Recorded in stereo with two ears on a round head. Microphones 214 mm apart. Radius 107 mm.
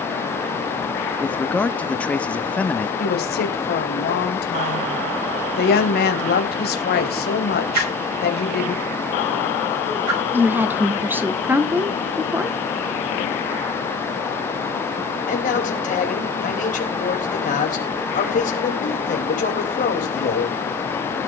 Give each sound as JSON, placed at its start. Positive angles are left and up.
{"t": 1.2, "sound": "a man speaking", "side_deg": 5, "distance_m": 0.7}
{"t": 3.0, "sound": "a woman speaking", "side_deg": 45, "distance_m": 3.0}
{"t": 7.8, "sound": "a whoosh", "side_deg": -80, "distance_m": 3.5}
{"t": 10.3, "sound": "a woman speaking", "side_deg": -10, "distance_m": 1.4}
{"t": 15.3, "sound": "a man speaking", "side_deg": 35, "distance_m": 5.0}